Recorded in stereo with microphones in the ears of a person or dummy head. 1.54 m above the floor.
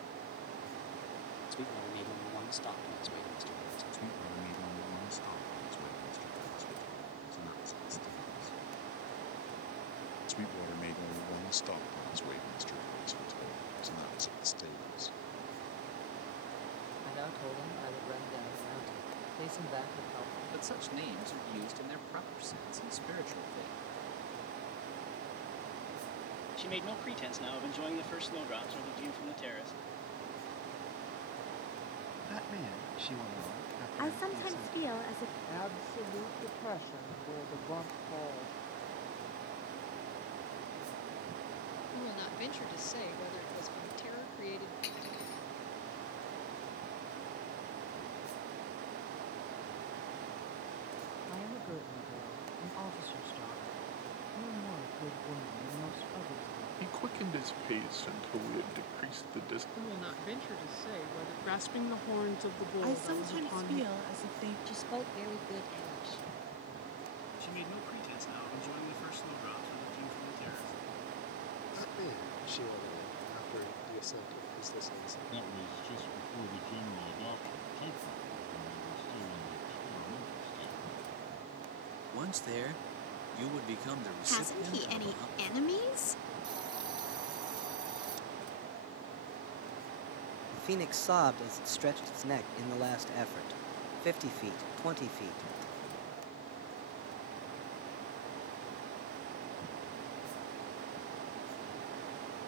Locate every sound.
1.5 s a man speaking: 30° left (ahead or behind)
3.9 s a man speaking: 55° left (ahead or behind)
10.3 s a man speaking: 50° left (ahead or behind)
17.1 s a man speaking: 25° right (ahead or behind)
20.5 s a man speaking: 85° right
26.6 s a man speaking: 5° left (ahead or behind)
32.3 s a man speaking: 5° right (ahead or behind)
34.0 s a woman speaking: 15° left (ahead or behind)
35.5 s a woman speaking: 20° left (ahead or behind)
41.9 s a woman speaking: 45° left (ahead or behind)
44.8 s cutlery clinking: 65° left (ahead or behind)
51.3 s a woman speaking: 5° right (ahead or behind)
56.8 s a man speaking: 25° right (ahead or behind)
59.8 s a woman speaking: centre (ahead or behind)
61.4 s a woman speaking: 70° left (ahead or behind)
62.8 s a woman speaking: 75° right (ahead or behind)
64.7 s a woman speaking: 5° left (ahead or behind)
67.4 s a man speaking: 90° left
71.7 s a man speaking: 75° left (ahead or behind)
75.3 s a man speaking: 40° left (ahead or behind)
82.1 s a man speaking: 70° right (ahead or behind)
84.3 s a woman speaking: 75° left (ahead or behind)
86.4 s a hiss: 25° right (ahead or behind)
90.5 s a man speaking: 55° right (ahead or behind)